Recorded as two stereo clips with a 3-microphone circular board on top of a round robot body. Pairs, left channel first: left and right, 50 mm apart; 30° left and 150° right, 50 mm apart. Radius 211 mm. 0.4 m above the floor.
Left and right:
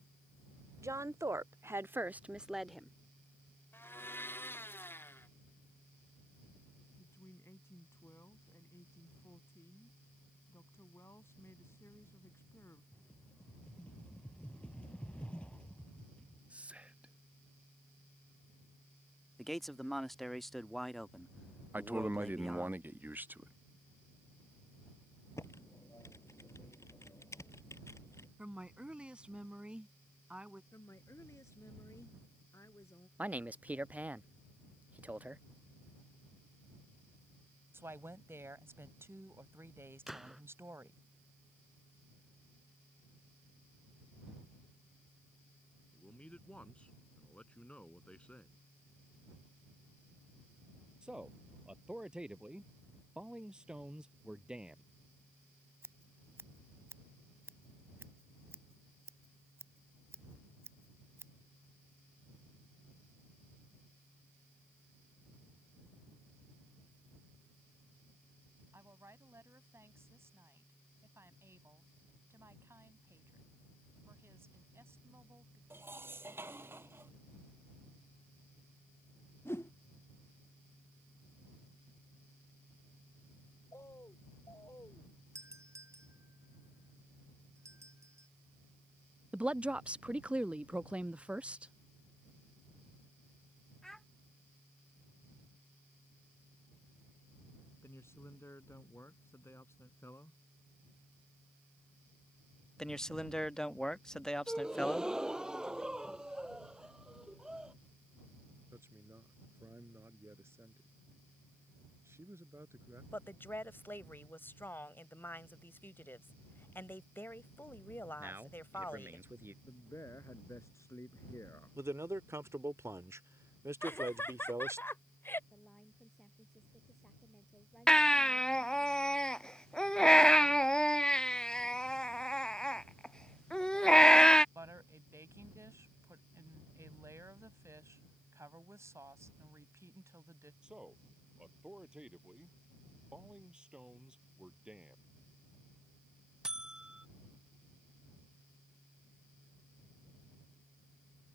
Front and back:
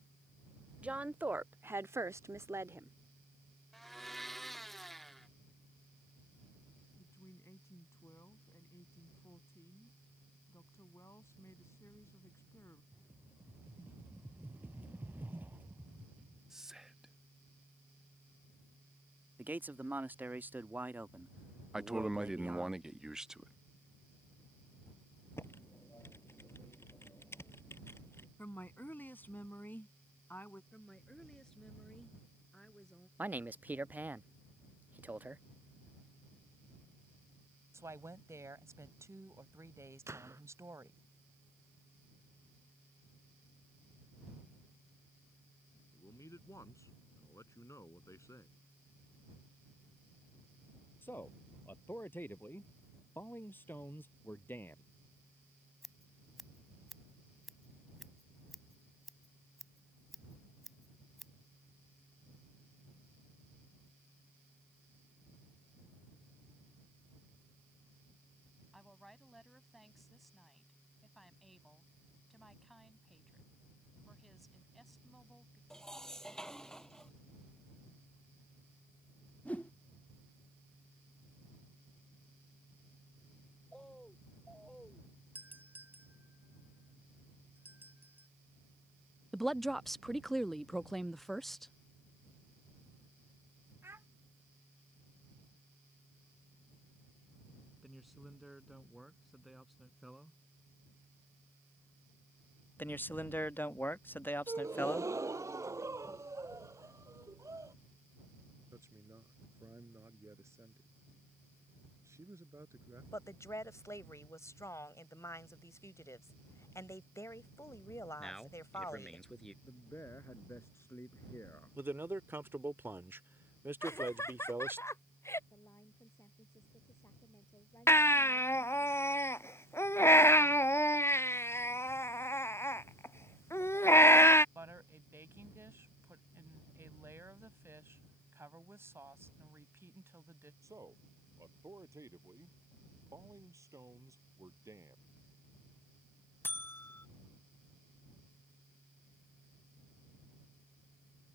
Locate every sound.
0.8 s a woman speaking: 85° right; by 2.9 s 175° left
3.7 s a blender: 115° left
7.0 s a woman speaking: 55° left
12.9 s a rattle: 160° left
16.5 s whispering: 80° right
19.4 s a man speaking: 175° left
21.7 s a man speaking: 75° right
25.4 s typing on a keyboard: 70° left
28.4 s a woman speaking: 20° right
30.7 s a woman speaking: 110° left
33.2 s a man speaking: 125° right
37.7 s a woman speaking: 125° right
40.1 s a gunshot: 175° right
45.9 s a man speaking: 20° left
51.0 s a man speaking: 15° right
55.8 s scissors: 55° right
68.7 s a woman speaking: 55° right
75.7 s dishes clattering: 50° right
79.5 s a whoosh: 85° left
83.7 s a bird: 110° left
85.3 s a doorbell: 100° right
89.3 s a woman speaking: 50° right
93.8 s a child speaking: 170° left
97.8 s a man speaking: 125° left
102.8 s a man speaking: 20° left
104.5 s a gasp: 165° right
108.7 s a man speaking: 125° right
113.1 s a woman speaking: 45° left
118.2 s a man speaking: 50° right
119.6 s a man speaking: 65° left
121.8 s a man speaking: 110° right
123.8 s laughter: 50° left
125.5 s a woman speaking: 5° left
127.9 s a baby crying: 20° left
134.6 s a woman speaking: 110° right
140.6 s a man speaking: 160° right
146.4 s a buzzer: 15° right